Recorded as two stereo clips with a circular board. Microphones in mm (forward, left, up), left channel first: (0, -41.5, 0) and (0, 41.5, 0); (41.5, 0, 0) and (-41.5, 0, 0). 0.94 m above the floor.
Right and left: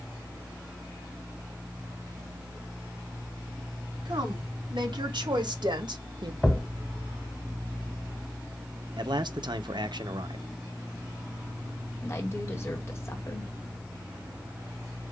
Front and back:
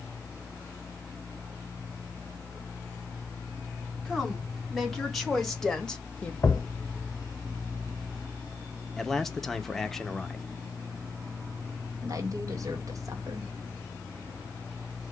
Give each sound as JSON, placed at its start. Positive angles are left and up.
{"t": 4.0, "sound": "a woman speaking", "azimuth_deg": 90, "distance_m": 1.9}
{"t": 6.4, "sound": "a thud", "azimuth_deg": -15, "distance_m": 0.8}
{"t": 9.0, "sound": "a man speaking", "azimuth_deg": 85, "distance_m": 0.6}
{"t": 12.0, "sound": "a woman speaking", "azimuth_deg": -140, "distance_m": 1.3}